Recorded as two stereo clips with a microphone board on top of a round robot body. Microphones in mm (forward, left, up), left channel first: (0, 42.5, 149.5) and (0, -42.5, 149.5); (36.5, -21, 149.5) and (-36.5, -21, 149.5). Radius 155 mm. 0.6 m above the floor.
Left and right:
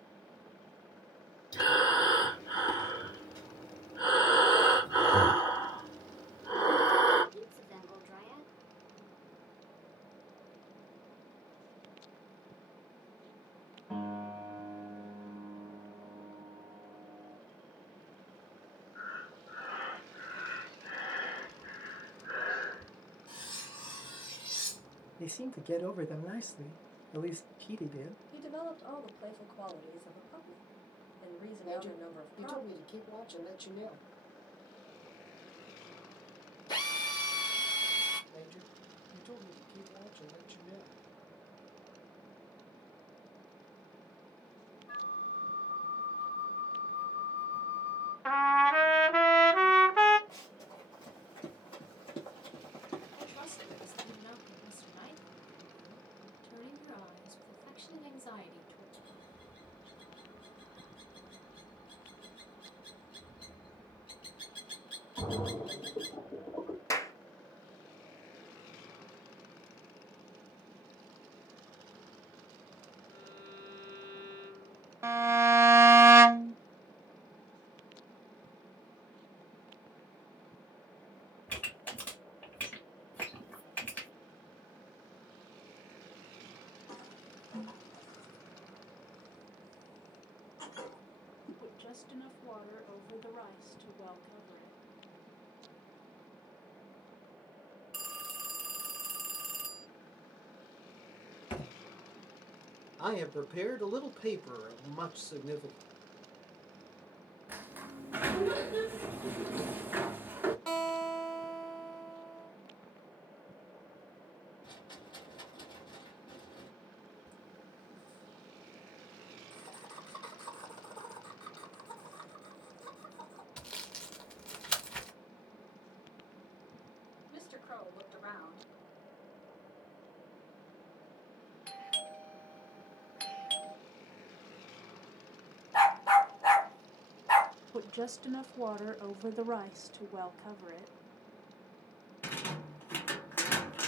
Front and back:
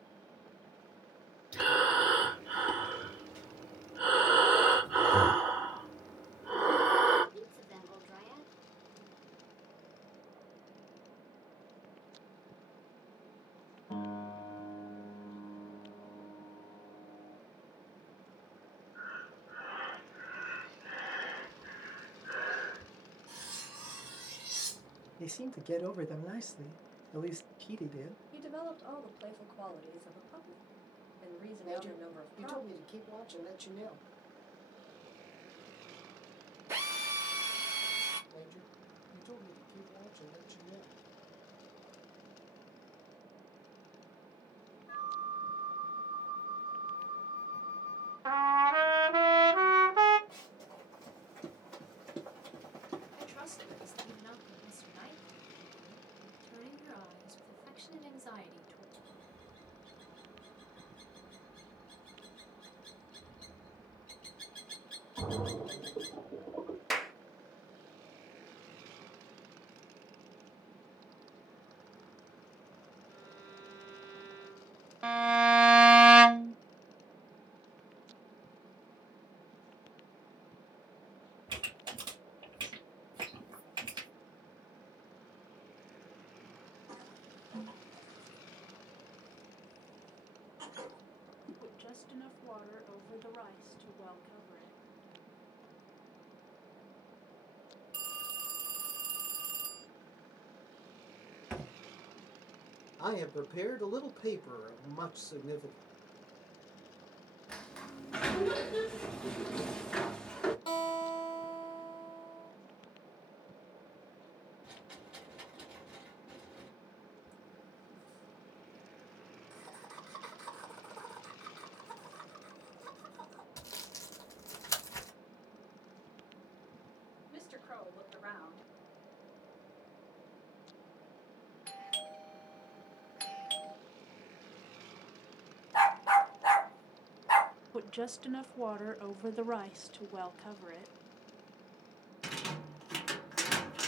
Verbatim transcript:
They seem to get over them nicely. At least Petey did. You developed all the playful qualities of a puppy, and reasoned out a number of problems. You told me to keep watch and let you know. Major, you told me to keep watch and let you know. Enough water over the rice to well cover it. I have prepared a little paper of much significance. Looked around. Put just enough water over the rice to well cover it.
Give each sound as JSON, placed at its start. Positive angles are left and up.
{"t": 1.5, "sound": "breathing", "azimuth_deg": 110, "distance_m": 2.0}
{"t": 7.3, "sound": "a woman speaking", "azimuth_deg": -120, "distance_m": 1.0}
{"t": 13.9, "sound": "a piano", "azimuth_deg": 5, "distance_m": 0.8}
{"t": 18.9, "sound": "breathing", "azimuth_deg": 100, "distance_m": 1.9}
{"t": 23.3, "sound": "cutlery clinking", "azimuth_deg": 110, "distance_m": 1.6}
{"t": 25.2, "sound": "a man speaking", "azimuth_deg": 50, "distance_m": 1.0}
{"t": 28.3, "sound": "a woman speaking", "azimuth_deg": 110, "distance_m": 1.5}
{"t": 31.6, "sound": "a man speaking", "azimuth_deg": 95, "distance_m": 1.7}
{"t": 36.7, "sound": "a drill", "azimuth_deg": 125, "distance_m": 1.1}
{"t": 38.3, "sound": "a man speaking", "azimuth_deg": 25, "distance_m": 1.1}
{"t": 44.9, "sound": "a flute", "azimuth_deg": 75, "distance_m": 1.4}
{"t": 48.2, "sound": "a trumpet", "azimuth_deg": 170, "distance_m": 0.7}
{"t": 50.3, "sound": "running footsteps", "azimuth_deg": 30, "distance_m": 1.1}
{"t": 53.2, "sound": "a woman speaking", "azimuth_deg": 95, "distance_m": 1.9}
{"t": 58.9, "sound": "a bird", "azimuth_deg": 80, "distance_m": 1.5}
{"t": 65.2, "sound": "a splash", "azimuth_deg": 75, "distance_m": 1.8}
{"t": 66.9, "sound": "a clap", "azimuth_deg": 90, "distance_m": 0.8}
{"t": 73.1, "sound": "a violin", "azimuth_deg": 115, "distance_m": 1.3}
{"t": 75.0, "sound": "a violin", "azimuth_deg": -115, "distance_m": 0.5}
{"t": 81.5, "sound": "a pop", "azimuth_deg": 165, "distance_m": 1.1}
{"t": 86.9, "sound": "a toilet flushing", "azimuth_deg": 140, "distance_m": 0.5}
{"t": 91.6, "sound": "a woman speaking", "azimuth_deg": 70, "distance_m": 1.3}
{"t": 97.9, "sound": "a phone ringing", "azimuth_deg": 180, "distance_m": 0.8}
{"t": 101.5, "sound": "a thud", "azimuth_deg": 100, "distance_m": 1.9}
{"t": 103.0, "sound": "a man speaking", "azimuth_deg": 10, "distance_m": 0.8}
{"t": 107.5, "sound": "a sliding door", "azimuth_deg": -65, "distance_m": 0.7}
{"t": 110.7, "sound": "a guitar", "azimuth_deg": 5, "distance_m": 0.5}
{"t": 114.6, "sound": "a rattle", "azimuth_deg": 105, "distance_m": 1.5}
{"t": 117.3, "sound": "laughter", "azimuth_deg": 100, "distance_m": 2.0}
{"t": 123.6, "sound": "sawing", "azimuth_deg": 15, "distance_m": 0.8}
{"t": 127.3, "sound": "a woman speaking", "azimuth_deg": 100, "distance_m": 1.9}
{"t": 131.7, "sound": "a doorbell", "azimuth_deg": 40, "distance_m": 1.1}
{"t": 135.7, "sound": "a dog barking", "azimuth_deg": 40, "distance_m": 0.9}
{"t": 137.7, "sound": "a woman speaking", "azimuth_deg": -100, "distance_m": 0.7}
{"t": 142.2, "sound": "a rattle", "azimuth_deg": 80, "distance_m": 1.1}